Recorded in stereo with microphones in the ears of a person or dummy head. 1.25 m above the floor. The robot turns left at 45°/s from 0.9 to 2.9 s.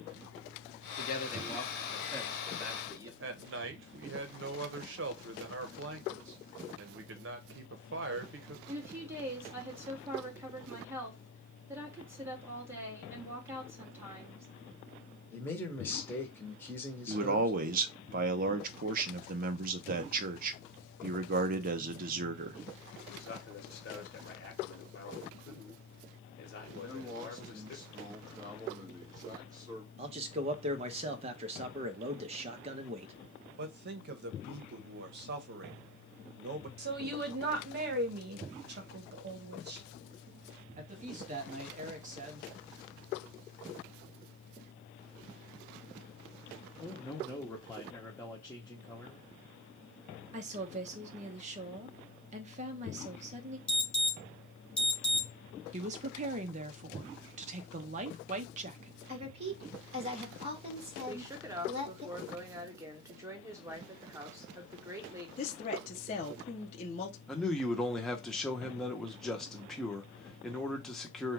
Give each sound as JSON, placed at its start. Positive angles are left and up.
{"t": 1.0, "sound": "a man speaking", "azimuth_deg": 70, "distance_m": 1.6}
{"t": 3.2, "sound": "a man speaking", "side_deg": -65, "distance_m": 0.9}
{"t": 8.7, "sound": "a woman speaking", "side_deg": -10, "distance_m": 2.0}
{"t": 15.3, "sound": "a man speaking", "side_deg": 10, "distance_m": 1.0}
{"t": 17.1, "sound": "a man speaking", "side_deg": -50, "distance_m": 0.7}
{"t": 23.1, "sound": "a man speaking", "side_deg": 50, "distance_m": 1.1}
{"t": 26.8, "sound": "a man speaking", "side_deg": -20, "distance_m": 1.9}
{"t": 30.0, "sound": "a man speaking", "side_deg": -35, "distance_m": 0.9}
{"t": 33.6, "sound": "a man speaking", "side_deg": -65, "distance_m": 0.8}
{"t": 36.8, "sound": "a woman speaking", "side_deg": -60, "distance_m": 0.9}
{"t": 40.8, "sound": "a man speaking", "side_deg": -45, "distance_m": 1.0}
{"t": 46.8, "sound": "a man speaking", "side_deg": 5, "distance_m": 0.7}
{"t": 50.3, "sound": "a woman speaking", "side_deg": -40, "distance_m": 0.9}
{"t": 53.7, "sound": "an alarm", "side_deg": 10, "distance_m": 1.4}
{"t": 55.7, "sound": "a woman speaking", "side_deg": -40, "distance_m": 0.8}
{"t": 59.1, "sound": "a woman speaking", "side_deg": -35, "distance_m": 1.6}
{"t": 61.1, "sound": "a woman speaking", "side_deg": -20, "distance_m": 0.9}
{"t": 65.4, "sound": "a woman speaking", "side_deg": 40, "distance_m": 0.7}
{"t": 67.3, "sound": "a man speaking", "side_deg": 5, "distance_m": 0.7}